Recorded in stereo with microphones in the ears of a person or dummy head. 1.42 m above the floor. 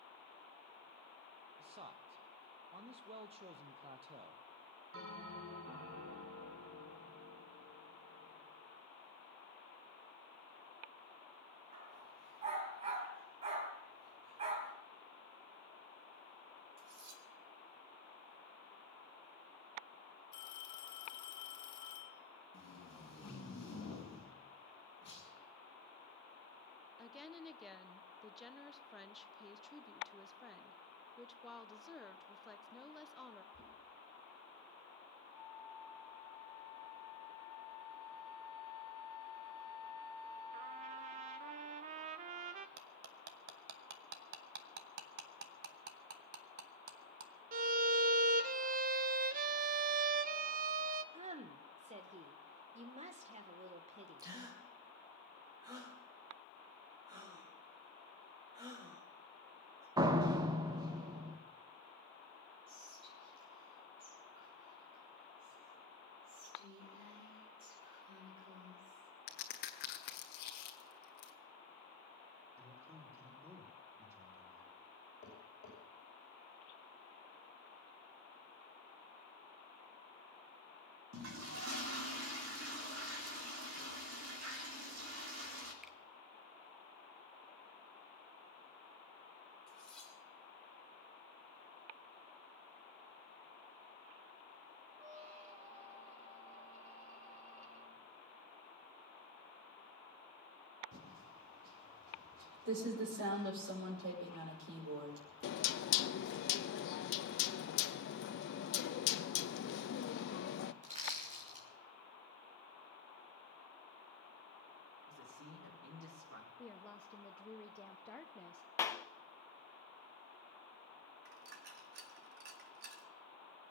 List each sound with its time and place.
1.6 s a man speaking: 30° right (ahead or behind), 0.7 m
4.9 s a bell: 80° right, 4.5 m
11.7 s a dog barking: 35° right (ahead or behind), 3 m
16.8 s cutlery clinking: 65° right (ahead or behind), 3.5 m
20.3 s a phone ringing: 25° left (ahead or behind), 2 m
22.5 s tape being pulled: 35° left (ahead or behind), 7 m
27.0 s a woman speaking: centre (ahead or behind), 0.8 m
33.5 s knocking: 35° right (ahead or behind), 6.5 m
35.3 s a flute: 25° left (ahead or behind), 1.7 m
40.5 s a trumpet: 40° right (ahead or behind), 0.6 m
42.8 s cutlery clinking: 60° right (ahead or behind), 0.9 m
47.5 s a violin: 50° right (ahead or behind), 0.7 m
51.1 s a woman speaking: 35° right (ahead or behind), 1.4 m
54.2 s a gasp: 25° right (ahead or behind), 1.9 m
60.0 s a door slam: 20° right (ahead or behind), 1.1 m
62.7 s whispering: 25° right (ahead or behind), 6 m
69.3 s a crack: 50° left (ahead or behind), 1.7 m
72.6 s a man speaking: 15° right (ahead or behind), 5 m
75.2 s tapping: 40° left (ahead or behind), 8 m
81.1 s a toilet flushing: 75° right (ahead or behind), 4 m
85.8 s a finger snap: 5° right (ahead or behind), 0.6 m
89.7 s cutlery clinking: 5° left (ahead or behind), 3.5 m
95.0 s a squeak: 35° right (ahead or behind), 2 m
100.9 s typing on a keyboard: 80° right, 5.5 m
105.4 s knocking: 70° left (ahead or behind), 0.9 m
110.8 s crushing: 35° right (ahead or behind), 3.5 m
115.1 s a man speaking: 70° right (ahead or behind), 5 m
116.6 s a woman speaking: 10° left (ahead or behind), 0.9 m
118.8 s a clap: 20° left (ahead or behind), 0.7 m
121.2 s a dropped coin: 50° right (ahead or behind), 1.2 m